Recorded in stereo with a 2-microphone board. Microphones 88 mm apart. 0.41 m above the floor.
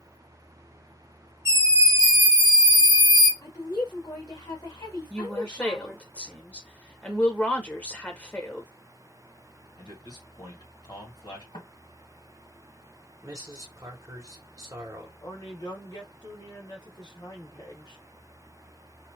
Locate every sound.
1.4 s a scream: 65° left (ahead or behind), 2.5 m; by 3.3 s 45° left (ahead or behind), 1.3 m
3.4 s a woman speaking: 45° left (ahead or behind), 1.5 m
5.1 s a woman speaking: 15° left (ahead or behind), 1.2 m
9.8 s a man speaking: 55° left (ahead or behind), 2 m
11.5 s knocking: 65° left (ahead or behind), 1.8 m
13.2 s a man speaking: 35° right (ahead or behind), 1.7 m
15.2 s a woman speaking: 55° left (ahead or behind), 1.5 m